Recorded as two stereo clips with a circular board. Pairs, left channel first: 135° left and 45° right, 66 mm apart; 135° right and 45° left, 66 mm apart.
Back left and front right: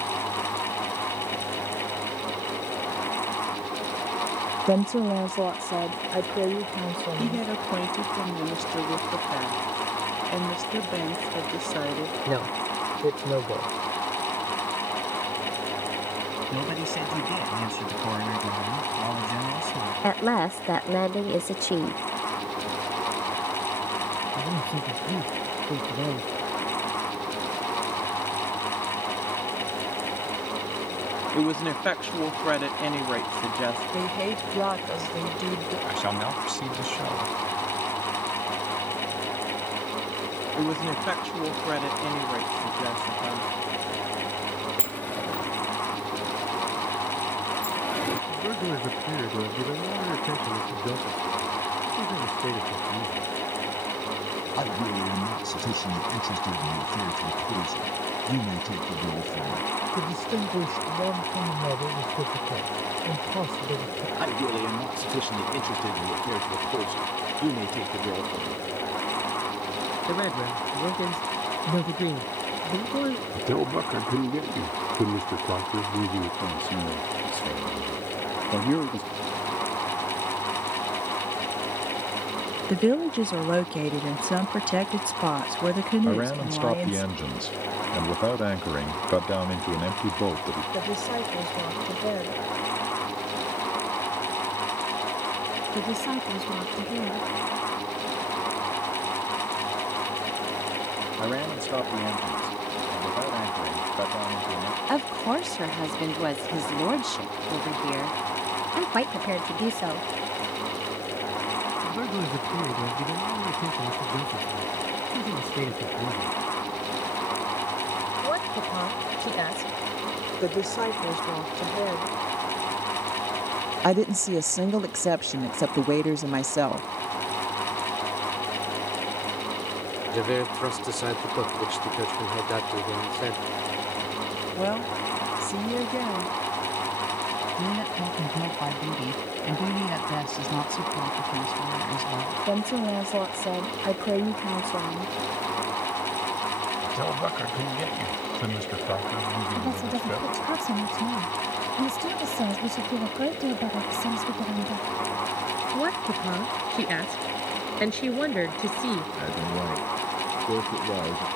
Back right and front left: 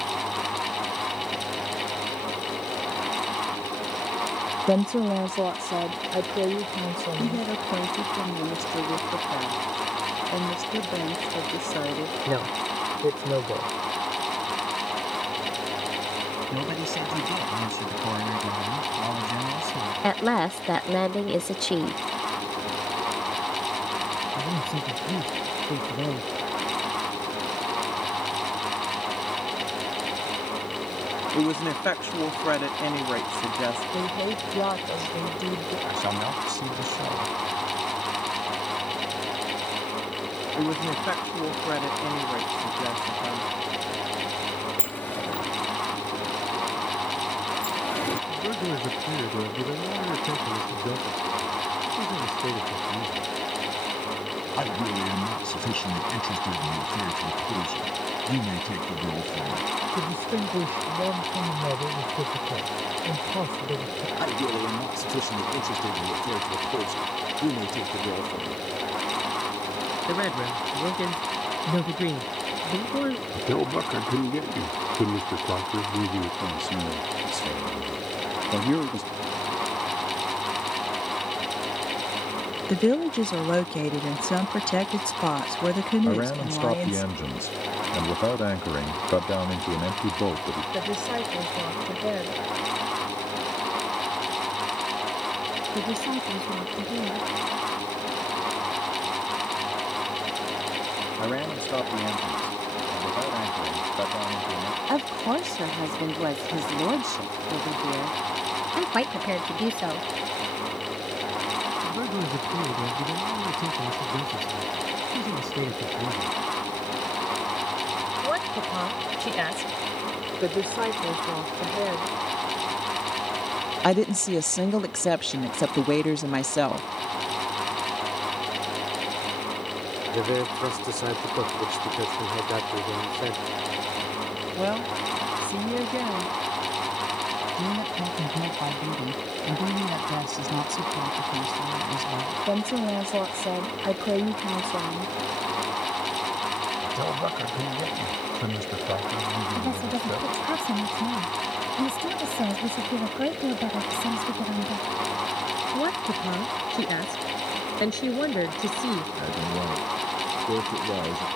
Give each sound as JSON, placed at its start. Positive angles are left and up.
{"t": 4.7, "sound": "a woman speaking", "azimuth_deg": -55}
{"t": 7.2, "sound": "a woman speaking", "azimuth_deg": -145}
{"t": 12.3, "sound": "a man speaking", "azimuth_deg": 0}
{"t": 16.5, "sound": "a man speaking", "azimuth_deg": 5}
{"t": 20.0, "sound": "a woman speaking", "azimuth_deg": 150}
{"t": 24.4, "sound": "a man speaking", "azimuth_deg": -115}
{"t": 31.3, "sound": "a woman speaking", "azimuth_deg": -165}
{"t": 33.9, "sound": "a woman speaking", "azimuth_deg": -140}
{"t": 35.9, "sound": "a man speaking", "azimuth_deg": 35}
{"t": 40.5, "sound": "a woman speaking", "azimuth_deg": -120}
{"t": 44.8, "sound": "a sliding door", "azimuth_deg": 180}
{"t": 48.3, "sound": "a man speaking", "azimuth_deg": -165}
{"t": 54.5, "sound": "a man speaking", "azimuth_deg": 150}
{"t": 59.9, "sound": "a man speaking", "azimuth_deg": -10}
{"t": 64.2, "sound": "a man speaking", "azimuth_deg": -110}
{"t": 70.1, "sound": "a man speaking", "azimuth_deg": 160}
{"t": 73.3, "sound": "a man speaking", "azimuth_deg": -70}
{"t": 76.4, "sound": "a man speaking", "azimuth_deg": 125}
{"t": 82.7, "sound": "a woman speaking", "azimuth_deg": -85}
{"t": 86.0, "sound": "a man speaking", "azimuth_deg": -160}
{"t": 90.7, "sound": "a woman speaking", "azimuth_deg": 120}
{"t": 95.8, "sound": "a woman speaking", "azimuth_deg": 45}
{"t": 101.2, "sound": "a man speaking", "azimuth_deg": -85}
{"t": 104.9, "sound": "a woman speaking", "azimuth_deg": 45}
{"t": 108.8, "sound": "a woman speaking", "azimuth_deg": -15}
{"t": 111.8, "sound": "a man speaking", "azimuth_deg": 80}
{"t": 118.2, "sound": "a woman speaking", "azimuth_deg": 135}
{"t": 120.4, "sound": "a woman speaking", "azimuth_deg": 110}
{"t": 123.8, "sound": "a woman speaking", "azimuth_deg": -55}
{"t": 130.1, "sound": "a man speaking", "azimuth_deg": 45}
{"t": 134.6, "sound": "a woman speaking", "azimuth_deg": 105}
{"t": 137.6, "sound": "a woman speaking", "azimuth_deg": 60}
{"t": 142.5, "sound": "a woman speaking", "azimuth_deg": 5}
{"t": 146.8, "sound": "a man speaking", "azimuth_deg": 60}
{"t": 149.6, "sound": "a woman speaking", "azimuth_deg": -10}
{"t": 155.7, "sound": "a woman speaking", "azimuth_deg": -150}
{"t": 159.2, "sound": "a man speaking", "azimuth_deg": 65}